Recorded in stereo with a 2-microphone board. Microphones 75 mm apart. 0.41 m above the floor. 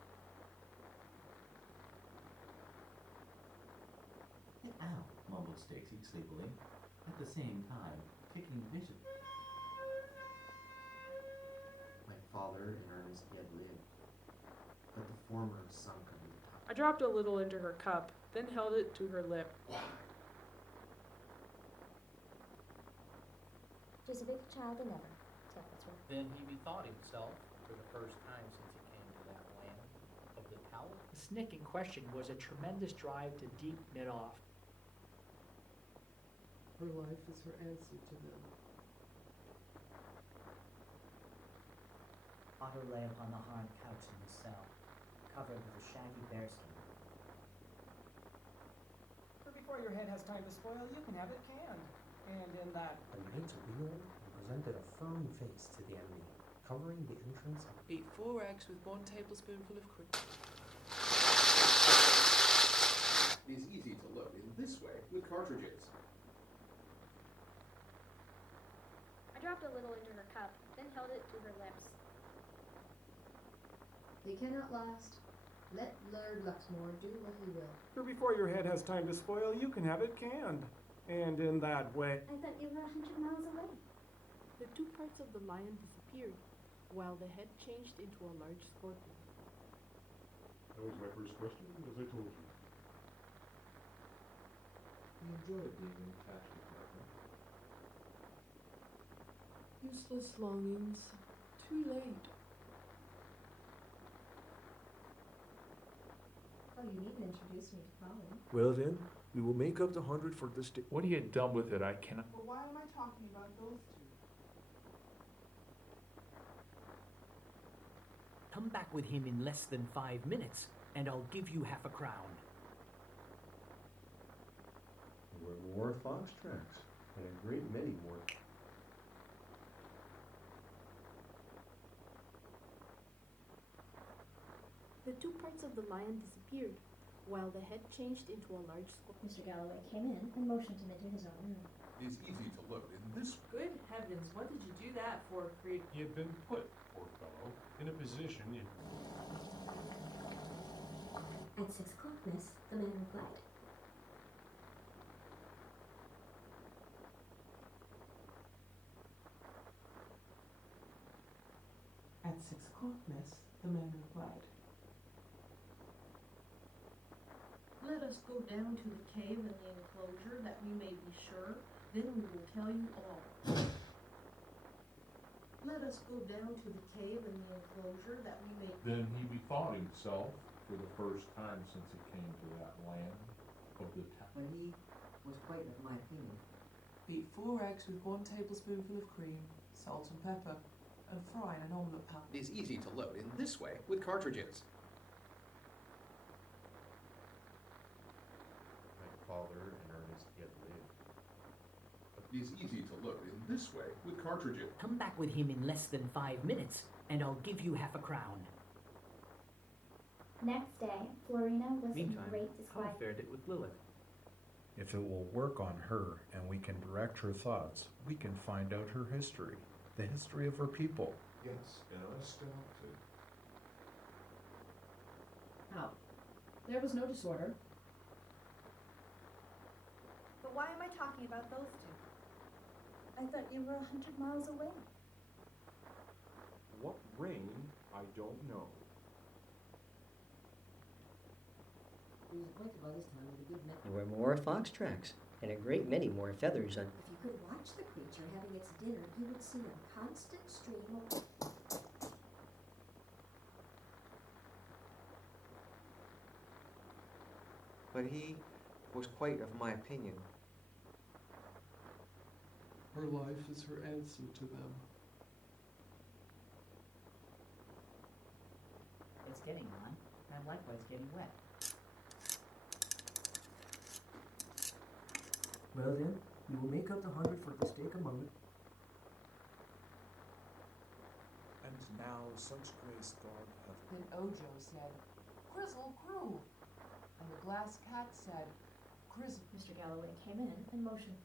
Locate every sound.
4.6 s a man speaking: 70° right (ahead or behind), 2.5 m
9.0 s a flute: 30° left (ahead or behind), 5 m
12.1 s a man speaking: 65° left (ahead or behind), 3.5 m
16.7 s a woman speaking: 5° left (ahead or behind), 0.8 m
19.7 s whispering: 10° left (ahead or behind), 3.5 m
24.1 s a woman speaking: 50° left (ahead or behind), 1.5 m
26.1 s a man speaking: 30° right (ahead or behind), 1.8 m
31.1 s a man speaking: 5° right (ahead or behind), 1.4 m
36.8 s a woman speaking: 40° right (ahead or behind), 4 m
42.6 s a man speaking: 40° right (ahead or behind), 1.9 m
49.5 s a man speaking: 50° left (ahead or behind), 2.5 m
53.1 s a man speaking: 40° right (ahead or behind), 2.5 m
57.9 s a woman speaking: 10° right (ahead or behind), 1.3 m
60.1 s crumpling: 10° left (ahead or behind), 0.5 m
63.5 s a man speaking: 35° left (ahead or behind), 7 m
69.3 s a woman speaking: 20° left (ahead or behind), 1.2 m
74.2 s a woman speaking: 40° left (ahead or behind), 6 m
78.0 s a man speaking: 35° left (ahead or behind), 0.9 m
82.3 s a woman speaking: 25° left (ahead or behind), 5.5 m
84.6 s a woman speaking: 20° right (ahead or behind), 1.0 m
90.7 s a man speaking: 20° left (ahead or behind), 2.5 m
95.2 s a man speaking: 45° left (ahead or behind), 4.5 m
99.8 s a woman speaking: 25° right (ahead or behind), 1.8 m
106.8 s a woman speaking: 30° left (ahead or behind), 6 m
108.5 s a man speaking: 5° left (ahead or behind), 0.9 m
110.9 s a man speaking: 20° right (ahead or behind), 1.1 m
112.3 s a woman speaking: 65° left (ahead or behind), 3 m
118.5 s a man speaking: 25° right (ahead or behind), 0.8 m
125.3 s a man speaking: 45° left (ahead or behind), 1.9 m
128.3 s a finger snap: 15° right (ahead or behind), 1.4 m
135.1 s a woman speaking: 30° right (ahead or behind), 1.3 m
139.2 s a woman speaking: 45° left (ahead or behind), 6.5 m
142.0 s a man speaking: 35° right (ahead or behind), 2 m
143.5 s a woman speaking: 25° right (ahead or behind), 4 m
145.9 s a man speaking: 10° right (ahead or behind), 3 m
148.8 s boiling: 75° left (ahead or behind), 1.2 m
151.6 s a woman speaking: 40° left (ahead or behind), 7 m
162.2 s a woman speaking: 25° left (ahead or behind), 4 m
167.8 s a woman speaking: 20° right (ahead or behind), 3.5 m
173.4 s a whoosh: 75° left (ahead or behind), 5 m
175.6 s a woman speaking: 35° left (ahead or behind), 3.5 m
178.8 s a man speaking: 40° left (ahead or behind), 2.5 m
184.3 s a man speaking: 60° right (ahead or behind), 3 m
187.1 s a woman speaking: 45° left (ahead or behind), 3 m
192.3 s a man speaking: 10° left (ahead or behind), 1.5 m
199.0 s a man speaking: 15° right (ahead or behind), 1.8 m
202.3 s a man speaking: 20° left (ahead or behind), 5.5 m
204.8 s a man speaking: 25° right (ahead or behind), 1.2 m
210.4 s a woman speaking: 5° right (ahead or behind), 2 m
211.9 s a man speaking: 25° left (ahead or behind), 1.1 m
214.8 s a man speaking: 30° right (ahead or behind), 1.4 m
221.4 s a man speaking: 75° right (ahead or behind), 4.5 m
225.7 s a woman speaking: 30° left (ahead or behind), 6 m
230.4 s a woman speaking: 25° left (ahead or behind), 2.5 m
233.2 s a woman speaking: 55° left (ahead or behind), 2 m
236.7 s a man speaking: 35° right (ahead or behind), 1.1 m
242.3 s a man speaking: 75° left (ahead or behind), 5 m
243.8 s a man speaking: centre (ahead or behind), 1.2 m
247.0 s a woman speaking: 55° right (ahead or behind), 5 m
251.1 s running footsteps: 50° left (ahead or behind), 0.6 m; by 252.2 s 45° left (ahead or behind), 1.3 m
257.9 s a man speaking: 10° left (ahead or behind), 1.2 m
262.9 s a woman speaking: 5° right (ahead or behind), 3 m
269.2 s a man speaking: 45° left (ahead or behind), 2.5 m
271.6 s tapping: centre (ahead or behind), 0.6 m
275.7 s a man speaking: 45° left (ahead or behind), 1.7 m
277.2 s tapping: 75° right (ahead or behind), 0.6 m
281.6 s a woman speaking: 45° right (ahead or behind), 1.3 m
283.9 s a woman speaking: 50° left (ahead or behind), 2 m
289.5 s a woman speaking: 65° right (ahead or behind), 4 m